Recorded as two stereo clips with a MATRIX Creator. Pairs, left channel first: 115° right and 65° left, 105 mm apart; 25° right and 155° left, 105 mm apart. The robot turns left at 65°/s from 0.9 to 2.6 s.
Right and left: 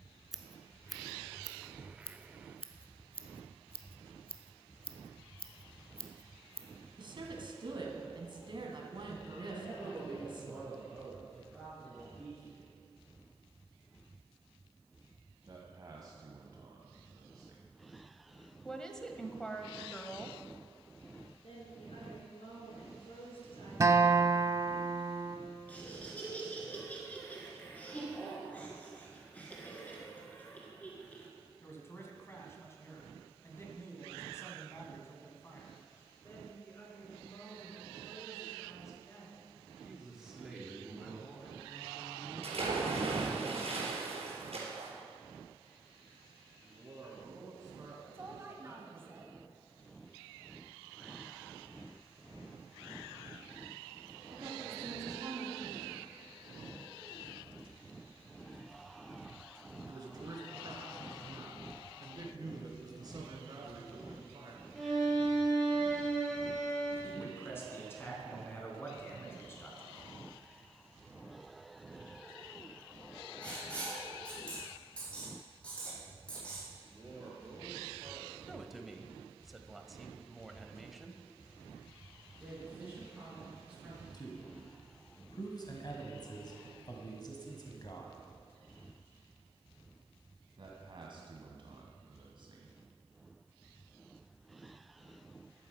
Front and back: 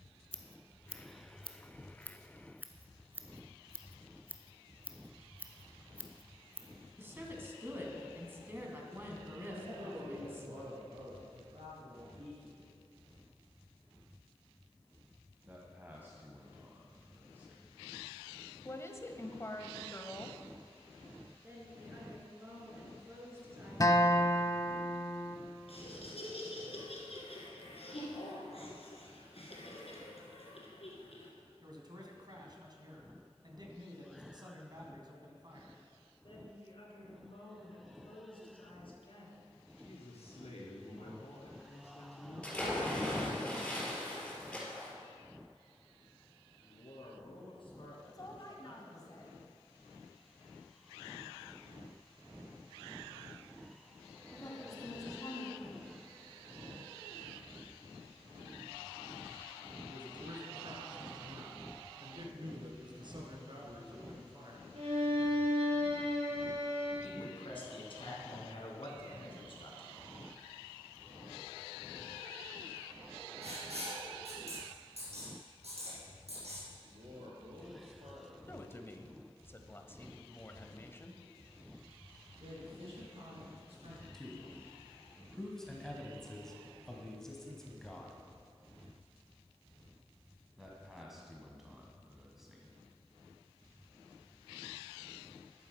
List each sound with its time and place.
0.3 s scissors: 20° right, 1.0 m; by 6.7 s 130° right, 1.0 m
7.0 s a woman speaking: 90° left, 2.5 m
9.5 s a man speaking: 160° left, 4.5 m
15.5 s a man speaking: 95° left, 1.5 m
18.6 s a woman speaking: 35° right, 1.1 m
21.4 s a woman speaking: 135° right, 3.5 m
23.8 s a guitar: 20° left, 0.9 m
25.7 s laughter: 35° right, 3 m
31.6 s a man speaking: 170° right, 2.5 m
36.2 s a woman speaking: 55° right, 4 m
39.8 s a man speaking: 25° right, 3.5 m
42.4 s a splash: 60° left, 4 m
46.6 s a man speaking: 5° left, 2 m
48.1 s a woman speaking: 10° left, 1.7 m
54.3 s a woman speaking: 20° left, 2.5 m
59.9 s a man speaking: 115° left, 3 m
64.7 s a violin: 160° left, 5 m
67.0 s a man speaking: 45° right, 3.5 m
73.4 s writing: 170° left, 4.5 m
76.8 s a man speaking: 145° left, 3.5 m
78.5 s a woman speaking: 20° right, 1.0 m
82.4 s a woman speaking: 145° left, 4.5 m
84.1 s a man speaking: 105° right, 1.5 m
90.6 s a man speaking: 70° left, 1.7 m